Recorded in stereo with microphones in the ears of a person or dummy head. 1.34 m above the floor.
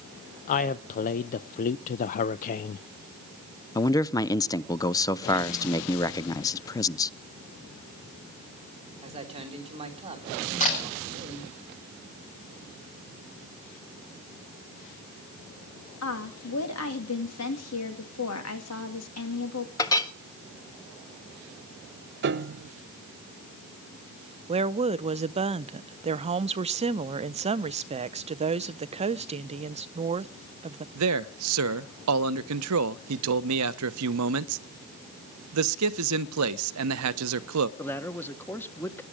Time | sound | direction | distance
0.5 | a man speaking | 45° left (ahead or behind) | 0.5 m
3.8 | a man speaking | 20° left (ahead or behind) | 0.5 m
9.0 | a man speaking | 30° right (ahead or behind) | 3 m
10.6 | a camera shutter | 35° left (ahead or behind) | 8.5 m
16.0 | a woman speaking | 75° left (ahead or behind) | 2.5 m
19.8 | a clink | 20° left (ahead or behind) | 1.3 m
22.2 | a piano | 55° right (ahead or behind) | 0.7 m
24.5 | a woman speaking | 35° right (ahead or behind) | 0.6 m
30.9 | a man speaking | 80° right | 0.8 m
37.8 | a man speaking | 15° left (ahead or behind) | 1.4 m